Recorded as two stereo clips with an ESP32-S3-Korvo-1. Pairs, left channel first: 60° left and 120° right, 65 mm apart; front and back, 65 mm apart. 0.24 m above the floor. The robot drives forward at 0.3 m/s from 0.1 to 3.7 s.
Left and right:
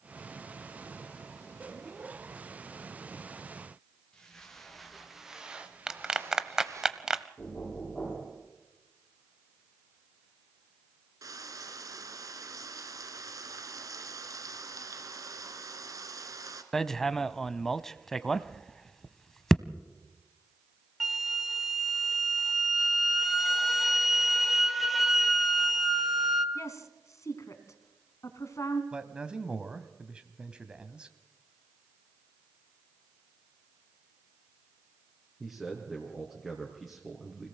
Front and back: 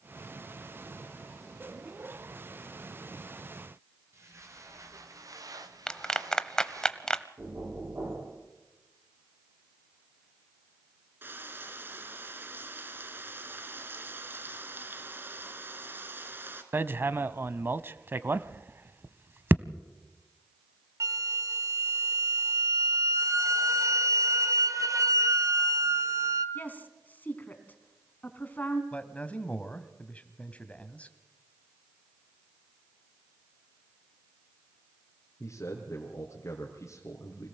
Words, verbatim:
Sledgehammer on mulch, take one. Yes, secret. A profound... But nothing more, the bishop ventured to ask. He said they were altogether peaceful and legal.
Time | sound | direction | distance
4.1 | footsteps | 140° left | 3.5 m
5.9 | a clap | 55° right | 0.7 m
7.4 | knocking | 135° left | 8 m
11.2 | frying | 130° right | 1.9 m
16.7 | hammering | 140° left | 0.6 m
21.0 | a flute | 155° left | 0.9 m
26.6 | a woman speaking | 55° left | 2.5 m
28.9 | a man speaking | 55° right | 1.4 m
35.4 | a man speaking | 35° right | 3 m